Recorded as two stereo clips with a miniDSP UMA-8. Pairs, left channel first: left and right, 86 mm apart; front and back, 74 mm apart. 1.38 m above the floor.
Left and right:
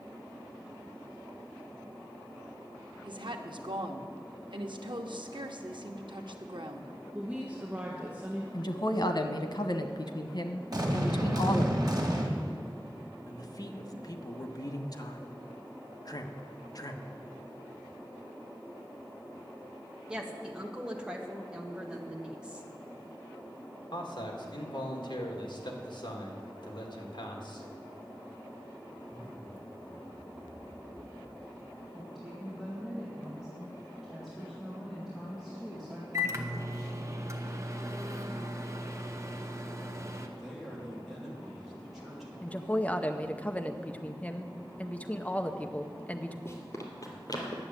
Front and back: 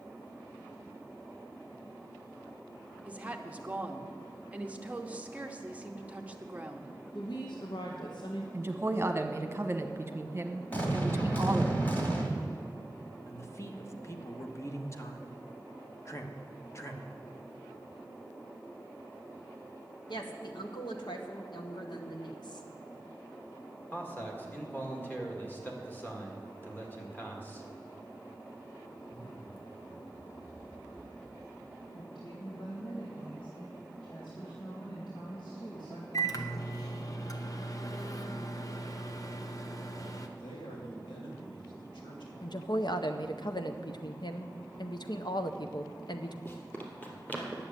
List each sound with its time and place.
3.0 s a woman speaking: 110° right, 1.0 m
7.1 s a woman speaking: 15° right, 1.0 m
8.5 s a woman speaking: 120° left, 0.9 m
10.7 s an explosion: 60° right, 2 m
13.3 s a man speaking: 50° left, 1.1 m
20.1 s a woman speaking: 10° right, 1.3 m
23.9 s a man speaking: 65° left, 1.9 m
28.9 s a zipper: 15° left, 1.3 m
31.9 s a woman speaking: 5° right, 2 m
36.1 s a microwave: 40° right, 0.9 m
40.4 s a man speaking: straight ahead, 3 m
42.4 s a woman speaking: 15° left, 0.7 m
46.5 s running footsteps: 45° left, 1.8 m; by 47.6 s 75° left, 2.5 m